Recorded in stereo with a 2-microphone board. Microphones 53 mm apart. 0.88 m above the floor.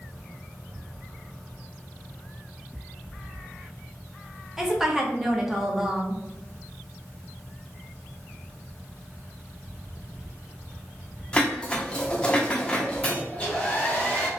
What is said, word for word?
As if I hadn't known it all along.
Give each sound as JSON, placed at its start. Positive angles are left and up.
{"t": 4.6, "sound": "a woman speaking", "side_deg": -5, "distance_m": 0.6}
{"t": 11.3, "sound": "dishes clattering", "side_deg": 20, "distance_m": 0.6}
{"t": 13.3, "sound": "a hair dryer", "side_deg": 25, "distance_m": 0.8}